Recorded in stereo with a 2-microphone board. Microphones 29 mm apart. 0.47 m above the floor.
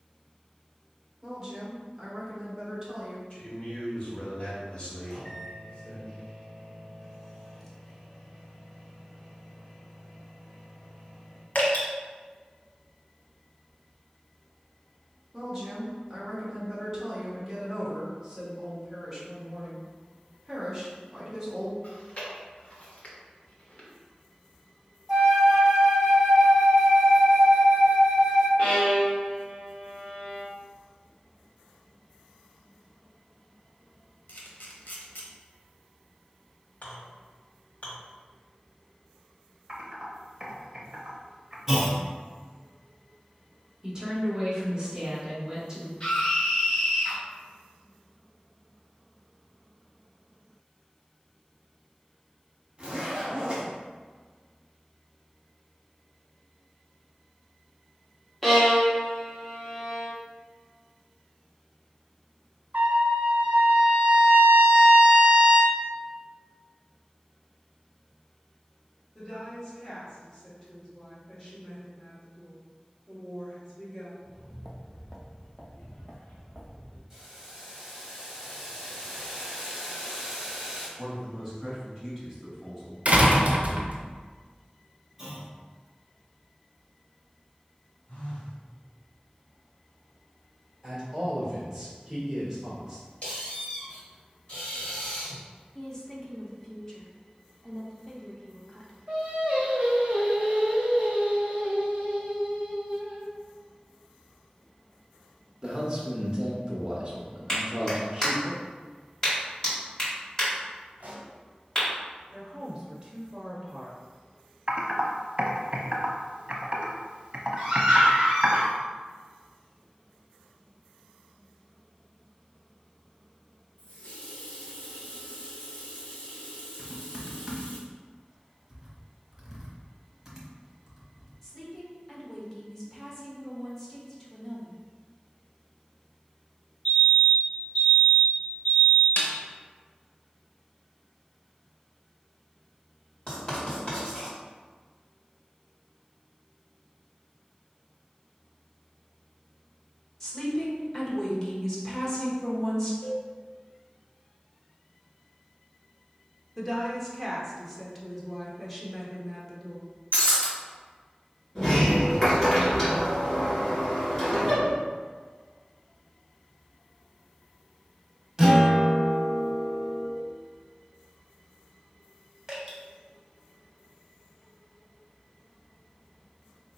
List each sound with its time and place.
1.2 s a woman speaking: 20° right (ahead or behind), 1.6 m
3.3 s a man speaking: 40° left (ahead or behind), 1.4 m
5.1 s a microwave: 5° left (ahead or behind), 0.7 m
11.6 s dripping: 65° left (ahead or behind), 1.1 m
15.3 s a woman speaking: 5° right (ahead or behind), 1.2 m
21.8 s chewing: 45° left (ahead or behind), 1.0 m
25.1 s a flute: 15° right (ahead or behind), 0.7 m
28.6 s a violin: 40° left (ahead or behind), 1.9 m
34.3 s a camera shutter: 75° left (ahead or behind), 0.8 m
36.8 s a clink: 50° left (ahead or behind), 1.5 m
39.7 s typing on a keyboard: 25° right (ahead or behind), 1.0 m
41.7 s a clunk: 20° right (ahead or behind), 0.7 m
43.8 s a woman speaking: 25° right (ahead or behind), 1.1 m
46.0 s a scream: 40° left (ahead or behind), 0.8 m
52.8 s a zipper: 30° right (ahead or behind), 1.6 m
58.4 s a violin: 5° left (ahead or behind), 1.0 m
62.7 s a trumpet: 70° right (ahead or behind), 0.5 m
69.2 s a woman speaking: 5° left (ahead or behind), 1.6 m
74.2 s footsteps: 15° right (ahead or behind), 0.6 m; by 77.0 s 35° left (ahead or behind), 1.9 m
77.1 s boiling: 15° right (ahead or behind), 1.4 m
81.0 s a man speaking: centre (ahead or behind), 1.9 m
83.0 s a door slam: 55° right (ahead or behind), 0.7 m
85.2 s a clunk: 15° right (ahead or behind), 1.5 m
88.1 s a phone buzzing: 60° left (ahead or behind), 1.3 m
90.8 s a man speaking: 20° right (ahead or behind), 1.6 m
93.2 s a squeak: 40° left (ahead or behind), 1.4 m
95.8 s a woman speaking: 15° left (ahead or behind), 0.7 m
99.1 s singing: 45° right (ahead or behind), 1.4 m
105.6 s a man speaking: 30° right (ahead or behind), 1.0 m
107.5 s a clap: 20° left (ahead or behind), 1.9 m
111.0 s a pop: 60° right (ahead or behind), 1.3 m
112.3 s a woman speaking: 20° right (ahead or behind), 0.9 m
114.7 s typing on a keyboard: 40° right (ahead or behind), 0.6 m
117.6 s a scream: 35° right (ahead or behind), 1.3 m
123.8 s a running tap: 50° left (ahead or behind), 1.0 m
126.8 s typing on a keyboard: 15° right (ahead or behind), 1.0 m
131.4 s a woman speaking: 5° left (ahead or behind), 1.1 m
136.8 s a fire alarm: 25° left (ahead or behind), 1.7 m
139.2 s a snare drum: 70° left (ahead or behind), 0.6 m
143.3 s writing: 30° left (ahead or behind), 1.8 m
150.2 s a woman speaking: 10° left (ahead or behind), 1.2 m
153.0 s a cowbell: 45° left (ahead or behind), 2.0 m
156.6 s a woman speaking: centre (ahead or behind), 0.8 m
160.1 s breaking glass: 60° left (ahead or behind), 1.9 m
161.6 s a sliding door: 15° left (ahead or behind), 1.7 m
168.4 s a guitar: 20° right (ahead or behind), 1.2 m
172.5 s dripping: 15° right (ahead or behind), 1.6 m